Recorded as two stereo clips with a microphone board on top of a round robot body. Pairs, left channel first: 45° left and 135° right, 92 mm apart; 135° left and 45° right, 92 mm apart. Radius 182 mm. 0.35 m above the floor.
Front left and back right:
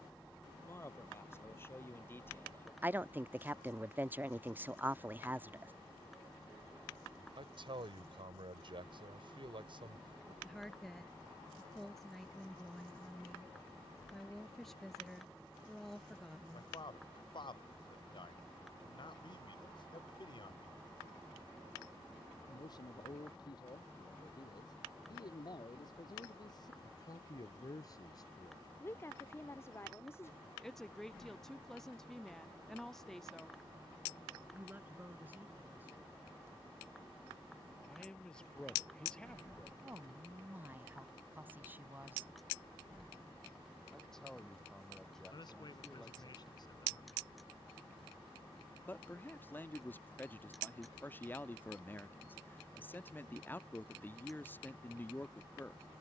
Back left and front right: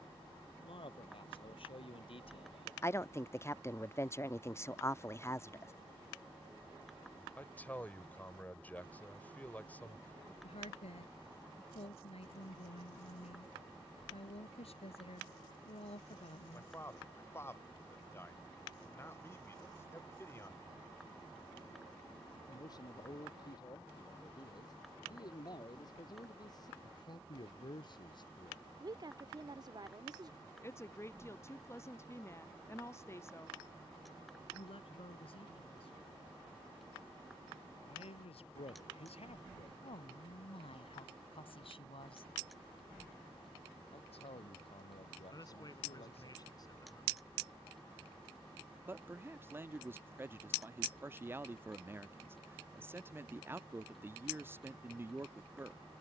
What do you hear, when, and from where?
0.6 s a man speaking: 110° left; by 2.7 s 115° left
2.8 s a woman speaking: 170° left
7.4 s a man speaking: 155° right
10.4 s a woman speaking: 135° left
16.5 s a man speaking: 75° left
22.5 s a man speaking: 90° left
26.8 s a man speaking: 95° left
28.8 s a woman speaking: 10° right
30.6 s a woman speaking: 125° left
34.5 s a woman speaking: 155° left
37.9 s a man speaking: 125° left
39.8 s a woman speaking: 155° left
43.9 s a man speaking: 130° left
45.3 s a man speaking: 85° left
48.9 s a man speaking: straight ahead